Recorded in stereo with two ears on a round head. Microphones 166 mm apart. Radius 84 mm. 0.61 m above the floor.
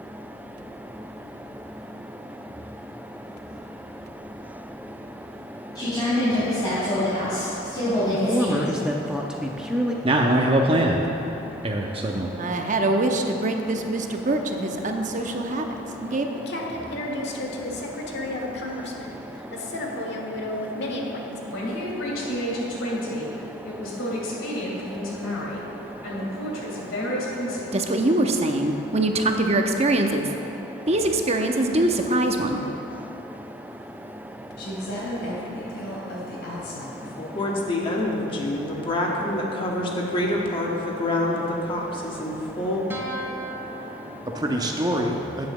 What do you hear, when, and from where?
5.8 s a woman speaking: 20° left (ahead or behind), 3.5 m
8.1 s a man speaking: 5° right (ahead or behind), 0.6 m
10.0 s a man speaking: 30° right (ahead or behind), 0.6 m
12.4 s a woman speaking: 40° right (ahead or behind), 0.7 m
16.4 s a woman speaking: 65° left (ahead or behind), 1.5 m
21.5 s a man speaking: 75° left (ahead or behind), 2.5 m
27.7 s a woman speaking: 35° right (ahead or behind), 0.7 m
34.6 s a woman speaking: 65° left (ahead or behind), 3.5 m
37.4 s a woman speaking: 25° left (ahead or behind), 1.3 m
42.9 s a guitar: 10° right (ahead or behind), 1.8 m
44.3 s a man speaking: 20° right (ahead or behind), 0.6 m